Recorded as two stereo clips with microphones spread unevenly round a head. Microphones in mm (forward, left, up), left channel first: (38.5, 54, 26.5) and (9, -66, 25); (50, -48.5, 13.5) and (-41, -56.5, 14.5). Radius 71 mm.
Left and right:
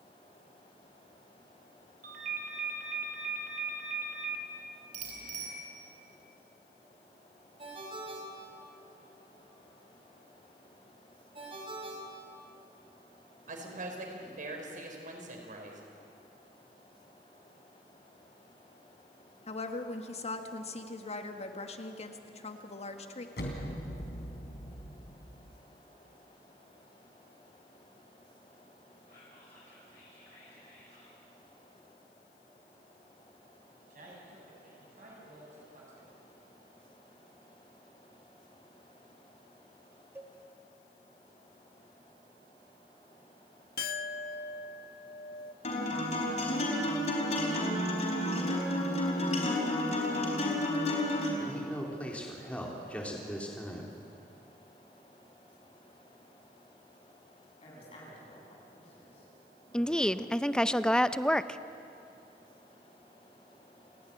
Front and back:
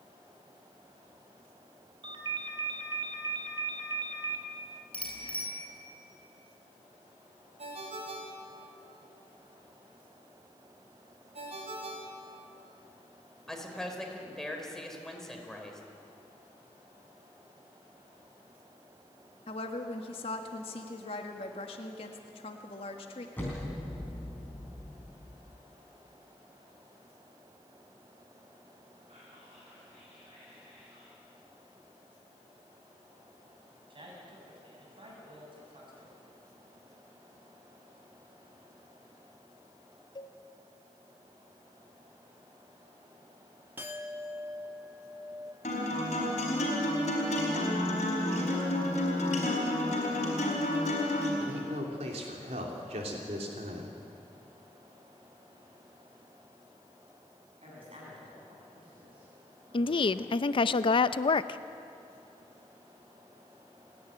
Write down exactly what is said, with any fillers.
I suppose they couldn't bear to see us win, said Graves. However, when he sought to unseat his rider by brushing against the trunk of a large tree, just at this time. Indeed, I think I shall go out to work.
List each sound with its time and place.
2.0 s a ringtone: 140° right, 2.5 m
4.9 s a bicycle bell: 75° right, 8 m
7.6 s a ringtone: 160° right, 3.5 m
13.5 s a woman speaking: 80° right, 4.5 m
19.5 s a woman speaking: 40° left, 1.7 m
23.4 s an explosion: 85° left, 3.5 m
29.1 s whispering: 120° left, 6 m
33.9 s a man speaking: 145° right, 8 m
40.1 s a cowbell: 30° right, 1.8 m
43.8 s a clink: 105° left, 0.7 m
45.6 s a guitar: 40° left, 5 m
51.4 s a man speaking: 160° left, 3 m
57.6 s a woman speaking: 130° left, 7.5 m
59.7 s a woman speaking: 5° right, 0.6 m